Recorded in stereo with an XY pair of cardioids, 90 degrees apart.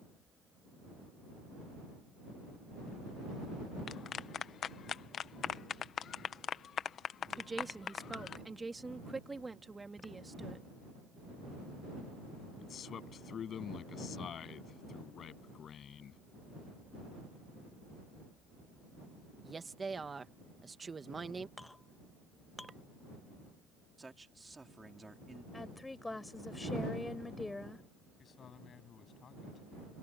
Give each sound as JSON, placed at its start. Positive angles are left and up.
{"t": 3.9, "sound": "a clap", "azimuth_deg": 65}
{"t": 7.4, "sound": "a woman speaking", "azimuth_deg": -20}
{"t": 12.6, "sound": "a man speaking", "azimuth_deg": 60}
{"t": 19.4, "sound": "a woman speaking", "azimuth_deg": -30}
{"t": 21.6, "sound": "a clink", "azimuth_deg": 15}
{"t": 24.0, "sound": "a man speaking", "azimuth_deg": -20}
{"t": 25.5, "sound": "a woman speaking", "azimuth_deg": 20}
{"t": 28.2, "sound": "a man speaking", "azimuth_deg": 60}